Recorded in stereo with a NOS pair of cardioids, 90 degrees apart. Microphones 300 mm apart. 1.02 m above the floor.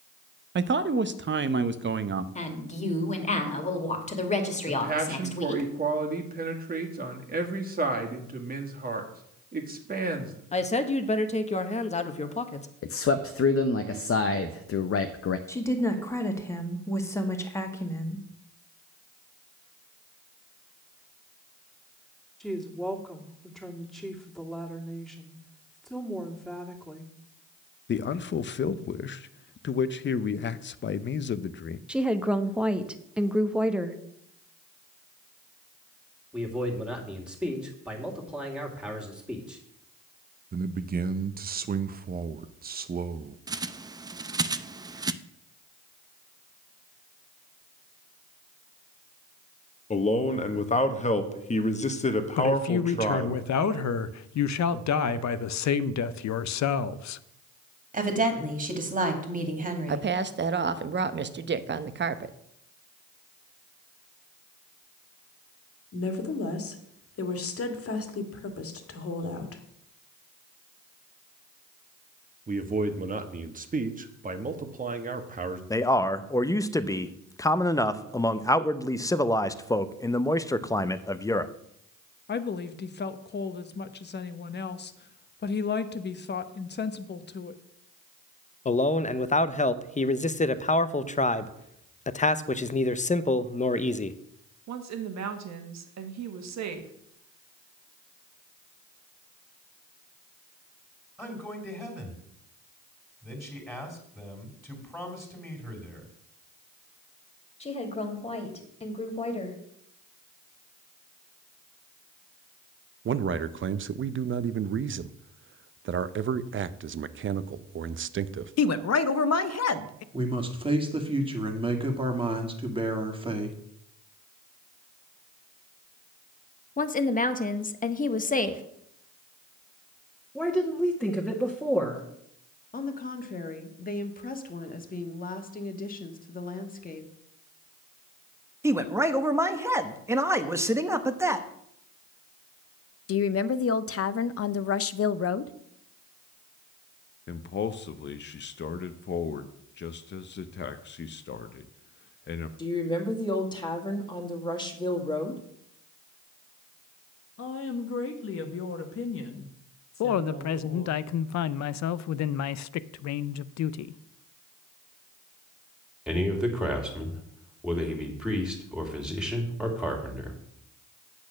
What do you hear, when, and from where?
0.6 s a man speaking: 40° right, 0.8 m
2.4 s a woman speaking: 25° left, 2 m
4.7 s a man speaking: 30° right, 1.8 m
10.5 s a woman speaking: 25° left, 1.2 m
12.8 s a man speaking: 50° left, 0.6 m
15.5 s a woman speaking: 10° left, 1.8 m
22.4 s a woman speaking: straight ahead, 2.5 m
27.9 s a man speaking: 40° left, 0.6 m
31.9 s a woman speaking: 5° right, 0.9 m
36.3 s a man speaking: 5° right, 2.5 m
40.5 s a man speaking: 30° right, 0.6 m
43.5 s a bird: 15° right, 0.5 m
49.9 s a man speaking: 25° left, 1.2 m
52.4 s a woman speaking: 65° left, 0.6 m
57.9 s a woman speaking: 25° right, 2.5 m
59.9 s a woman speaking: 35° right, 0.9 m
65.9 s a woman speaking: 50° left, 2.0 m
72.5 s a man speaking: 25° right, 1.2 m
75.7 s a man speaking: 10° left, 0.7 m
82.3 s a woman speaking: 35° left, 1.0 m
88.7 s a man speaking: 25° left, 0.6 m
94.7 s a woman speaking: 65° right, 1.6 m
101.2 s a man speaking: straight ahead, 3 m
107.6 s a woman speaking: 20° left, 2.5 m
113.0 s a man speaking: 45° right, 0.7 m
118.6 s a man speaking: 60° left, 0.6 m
120.1 s a man speaking: 15° right, 1.9 m
126.8 s a woman speaking: 25° left, 0.9 m
130.3 s a woman speaking: straight ahead, 1.8 m
132.7 s a woman speaking: 30° left, 1.6 m
138.6 s a man speaking: 10° right, 1.0 m
143.1 s a woman speaking: 55° left, 0.5 m
147.3 s a man speaking: 40° left, 0.7 m
152.6 s a woman speaking: 15° left, 2 m
157.4 s a woman speaking: 45° left, 1.4 m
160.0 s a woman speaking: 70° left, 0.5 m
166.1 s a man speaking: 5° right, 2.5 m